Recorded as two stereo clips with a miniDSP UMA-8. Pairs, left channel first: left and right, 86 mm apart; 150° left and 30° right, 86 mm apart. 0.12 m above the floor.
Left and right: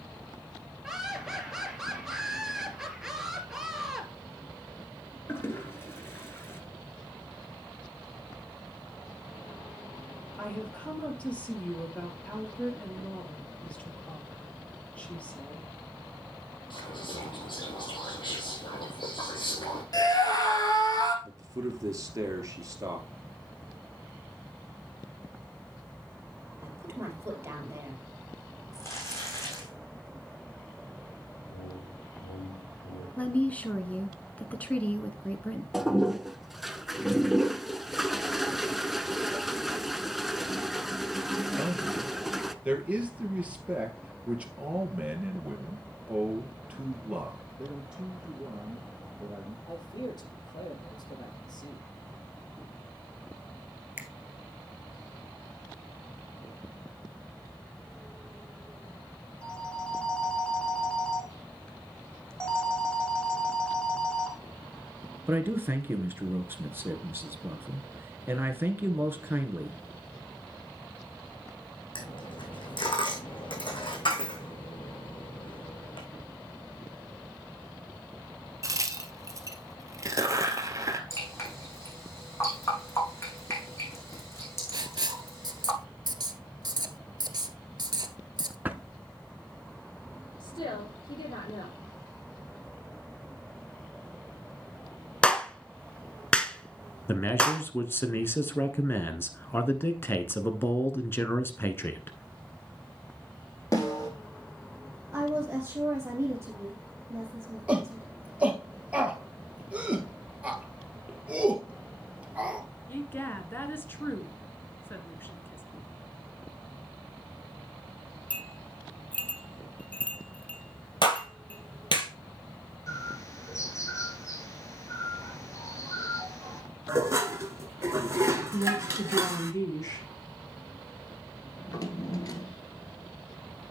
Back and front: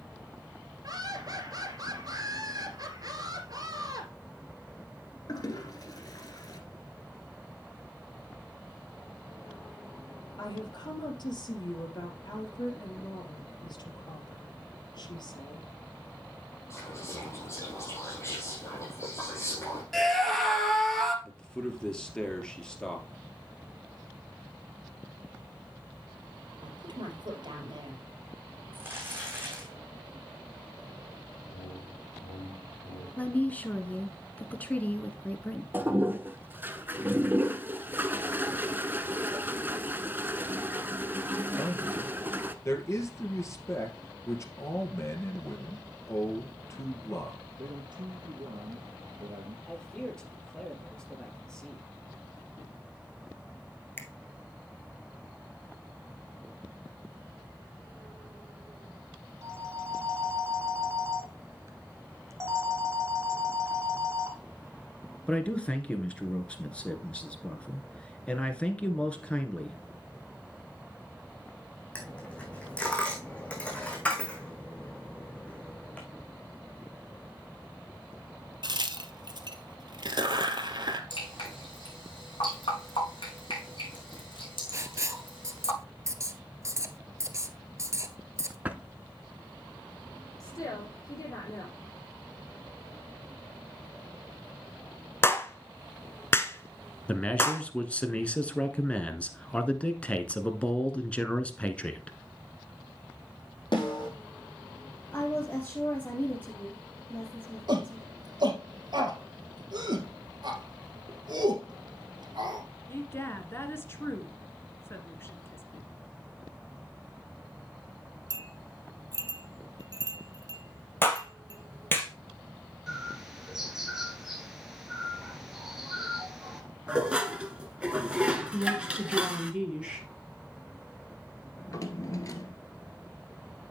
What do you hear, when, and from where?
0.8 s laughter: 10° right, 2.5 m
5.3 s a toilet flushing: 140° left, 2.0 m
10.4 s a woman speaking: 160° left, 3 m
16.7 s whispering: 95° left, 4 m
19.9 s a scream: 60° left, 3 m
21.2 s a man speaking: 135° right, 2.5 m
26.6 s a woman speaking: 35° right, 3.5 m
28.7 s crumpling: 35° left, 4.5 m
31.5 s a whoosh: 115° left, 6.5 m
33.2 s a woman speaking: 120° left, 1.2 m
35.7 s a toilet flushing: 5° right, 0.7 m
41.6 s a man speaking: 160° right, 2.5 m
47.6 s a man speaking: 15° right, 3 m
49.7 s a man speaking: 70° left, 3 m
54.0 s a finger snap: 150° right, 1.6 m
59.4 s a phone ringing: 15° left, 1.5 m
65.3 s a man speaking: 140° right, 1.7 m
72.0 s a dropped coin: 75° left, 3 m
78.6 s a crack: 45° right, 1.2 m
81.1 s dripping: 145° left, 4.5 m
84.7 s writing: 75° right, 0.9 m
88.7 s a drawer: 65° right, 0.8 m
90.4 s a woman speaking: 110° left, 4.5 m
95.2 s a clap: 155° left, 1.1 m
97.1 s a man speaking: 95° left, 1.2 m
103.7 s a snare drum: 135° left, 5.5 m
105.1 s a woman speaking: 145° right, 3.5 m
107.7 s a shout: 20° right, 2.5 m
112.9 s a woman speaking: 125° left, 1.4 m
118.3 s a bell: 15° left, 0.7 m
121.0 s a clap: 90° left, 3 m
122.9 s a bird: 50° left, 2.5 m
126.9 s dishes clattering: 100° right, 1.1 m
128.5 s a woman speaking: 45° left, 2.5 m
131.6 s a drawer: 115° left, 1.2 m